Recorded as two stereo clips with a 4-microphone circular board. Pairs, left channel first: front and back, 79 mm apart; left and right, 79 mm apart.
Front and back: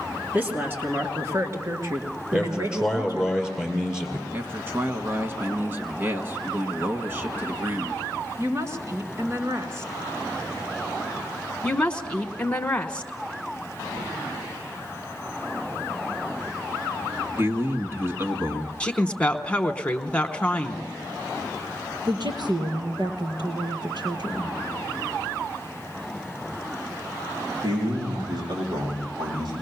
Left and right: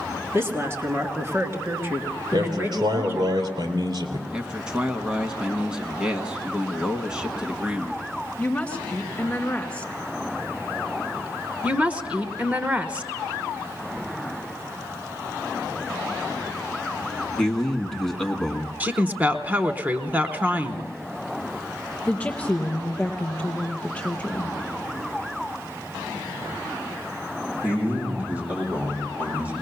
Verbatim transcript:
This last remark referred to Gertrude. After a trial rise by means of the... After a trial rise by means of gas, you're going to lower the ship to the ground. You must eat and then rest. You must eat and then rest. He leaned to his elbow. She can spout poetry without trying. The gypsy woman beckoned to one of the children. He leaned to his elbow.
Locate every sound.
0.3 s a woman speaking: 125° right, 2 m; by 3.3 s 145° right, 4 m
2.3 s a man speaking: 100° right, 3 m
4.3 s a man speaking: 160° right, 1.2 m
8.4 s a woman speaking: 155° left, 2 m
11.6 s a woman speaking: 50° right, 1.2 m
17.4 s a man speaking: 170° left, 1.5 m
18.8 s a woman speaking: 55° right, 1.1 m
22.1 s a woman speaking: 165° left, 4 m
27.6 s a man speaking: 160° right, 7 m